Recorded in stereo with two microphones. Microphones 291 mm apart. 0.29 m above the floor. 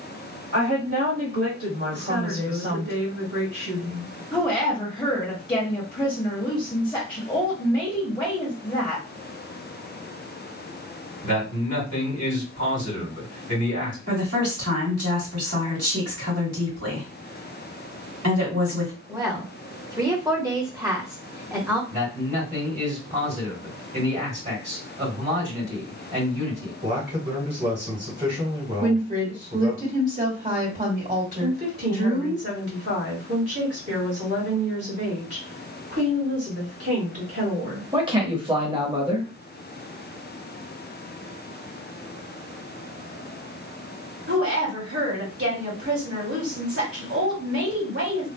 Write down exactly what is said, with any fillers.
I had now neglected my promise for some day of the great shooting. Who ever heard of getting a prisoner loose in such an old matey way as that? That nothing is positive in the act. For the first time, Jasper saw her cheeks color deeply. And it was with... Well, three or four days passed, and all... That nothing is positive in the aspects of homogeneity and unity. Black had learned his lesson sufficiently well. Winfrid so lifted himself high upon the altar. In fifteen seventy-five, when Shakespeare was eleven years of age, Queen Elizabeth came to Kenilworth. Why can't you fly now, Mother? Who ever heard of getting a prisoner loose in such an old matey way as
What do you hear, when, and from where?
0.5 s a woman speaking: 50° right (ahead or behind), 1.5 m
1.9 s a woman speaking: 40° right (ahead or behind), 1.8 m
4.3 s a woman speaking: 15° left (ahead or behind), 1.0 m
11.2 s a man speaking: 55° right (ahead or behind), 2.0 m
14.1 s a woman speaking: 55° right (ahead or behind), 2.0 m
19.1 s a woman speaking: 15° right (ahead or behind), 1.1 m
21.9 s a man speaking: 35° right (ahead or behind), 1.8 m
26.8 s a man speaking: 35° right (ahead or behind), 1.5 m
28.8 s a woman speaking: 25° right (ahead or behind), 1.6 m
31.4 s a woman speaking: 50° right (ahead or behind), 1.8 m
37.9 s a man speaking: 15° right (ahead or behind), 0.9 m
44.3 s a woman speaking: 50° right (ahead or behind), 1.9 m